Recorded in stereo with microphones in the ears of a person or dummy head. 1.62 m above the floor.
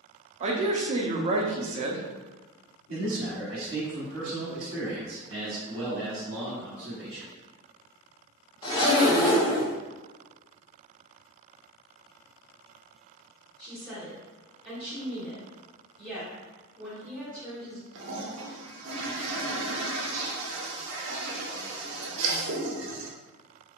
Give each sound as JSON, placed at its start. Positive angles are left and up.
{"t": 0.4, "sound": "a man speaking", "side_deg": -40, "distance_m": 0.6}
{"t": 2.9, "sound": "a man speaking", "side_deg": -80, "distance_m": 1.6}
{"t": 8.6, "sound": "a zipper", "side_deg": 25, "distance_m": 1.2}
{"t": 13.6, "sound": "a woman speaking", "side_deg": -10, "distance_m": 1.7}
{"t": 17.9, "sound": "a toilet flushing", "side_deg": -75, "distance_m": 0.9}